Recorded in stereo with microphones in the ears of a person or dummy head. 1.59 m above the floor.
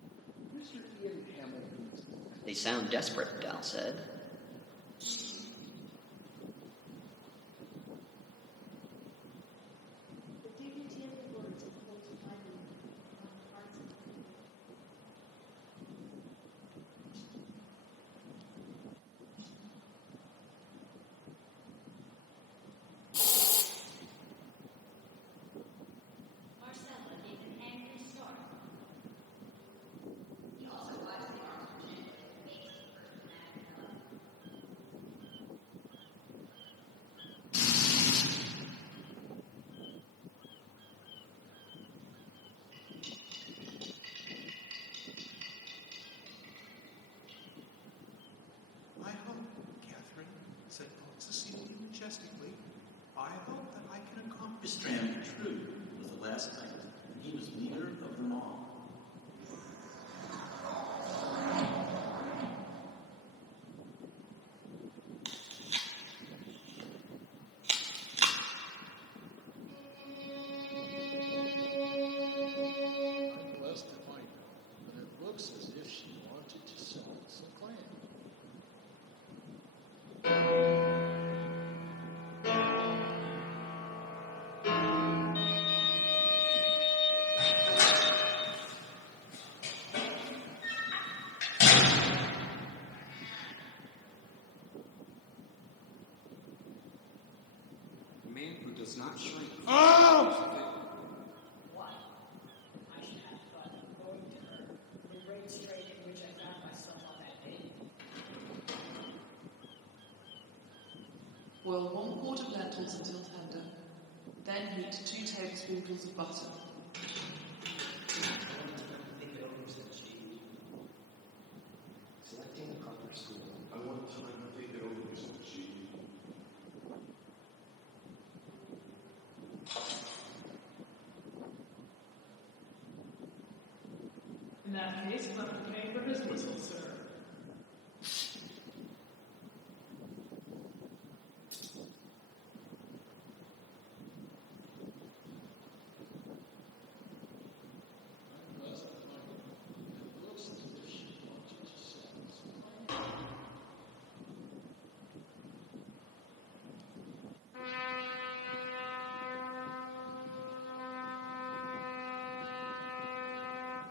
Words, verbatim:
Mister Ian Hamilton. They sound desperate, Dal said. Said Cecile majestically, I hope that I can accomplish. Strand True was the last Titan. He was leader of them all. I'm blessed to find her, but it looks as if she wanted to sell us a clan. Who does not shrink. Oh! What? I should have fun going to her. The great strait in which I found myself on that day. Boil one quart of lentils until tender. Then heat two tablespoonfuls of butter. Selecting a proper school. I want time to think it over, Mister G. In that case, let him pay for his whistle, sir.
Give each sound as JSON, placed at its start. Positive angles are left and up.
{"t": 0.5, "sound": "a man speaking", "side_deg": 25, "distance_m": 0.6}
{"t": 2.5, "sound": "a man speaking", "side_deg": 0, "distance_m": 0.8}
{"t": 5.0, "sound": "a clunk", "side_deg": -35, "distance_m": 4.5}
{"t": 10.4, "sound": "a woman speaking", "side_deg": 30, "distance_m": 1.2}
{"t": 17.1, "sound": "a snare drum", "side_deg": 70, "distance_m": 4.0}
{"t": 19.4, "sound": "a snare drum", "side_deg": -15, "distance_m": 1.9}
{"t": 23.1, "sound": "a hiss", "side_deg": 25, "distance_m": 0.6}
{"t": 26.6, "sound": "a woman speaking", "side_deg": -30, "distance_m": 2.5}
{"t": 30.6, "sound": "a woman speaking", "side_deg": -80, "distance_m": 3.5}
{"t": 37.5, "sound": "a drill", "side_deg": 60, "distance_m": 4.0}
{"t": 42.7, "sound": "cutlery clinking", "side_deg": -35, "distance_m": 1.8}
{"t": 49.0, "sound": "a man speaking", "side_deg": 75, "distance_m": 1.1}
{"t": 54.6, "sound": "a man speaking", "side_deg": 85, "distance_m": 2.5}
{"t": 59.4, "sound": "a whoosh", "side_deg": -70, "distance_m": 0.8}
{"t": 65.2, "sound": "chewing", "side_deg": -30, "distance_m": 0.6}
{"t": 69.7, "sound": "a violin", "side_deg": -40, "distance_m": 4.0}
{"t": 73.3, "sound": "a man speaking", "side_deg": -65, "distance_m": 0.7}
{"t": 80.2, "sound": "a piano", "side_deg": 60, "distance_m": 3.5}
{"t": 85.3, "sound": "a violin", "side_deg": 15, "distance_m": 3.0}
{"t": 87.4, "sound": "a dog barking", "side_deg": 60, "distance_m": 3.0}
{"t": 92.9, "sound": "a cat meowing", "side_deg": 65, "distance_m": 3.0}
{"t": 98.3, "sound": "a man speaking", "side_deg": 45, "distance_m": 0.7}
{"t": 99.7, "sound": "a scream", "side_deg": 80, "distance_m": 0.6}
{"t": 101.7, "sound": "a man speaking", "side_deg": 55, "distance_m": 2.0}
{"t": 108.0, "sound": "a rattle", "side_deg": 65, "distance_m": 1.8}
{"t": 111.6, "sound": "a woman speaking", "side_deg": -75, "distance_m": 1.0}
{"t": 116.9, "sound": "a rattle", "side_deg": -55, "distance_m": 1.2}
{"t": 118.5, "sound": "a man speaking", "side_deg": -60, "distance_m": 2.5}
{"t": 122.2, "sound": "a man speaking", "side_deg": -10, "distance_m": 1.6}
{"t": 123.7, "sound": "a man speaking", "side_deg": -20, "distance_m": 3.0}
{"t": 129.7, "sound": "a drawer", "side_deg": 40, "distance_m": 1.3}
{"t": 134.6, "sound": "a woman speaking", "side_deg": 55, "distance_m": 2.0}
{"t": 138.0, "sound": "tearing paper", "side_deg": 75, "distance_m": 0.8}
{"t": 141.5, "sound": "scissors", "side_deg": -10, "distance_m": 1.5}
{"t": 148.3, "sound": "a man speaking", "side_deg": 50, "distance_m": 4.0}
{"t": 152.9, "sound": "tapping", "side_deg": 55, "distance_m": 3.0}
{"t": 157.5, "sound": "a trumpet", "side_deg": 65, "distance_m": 1.0}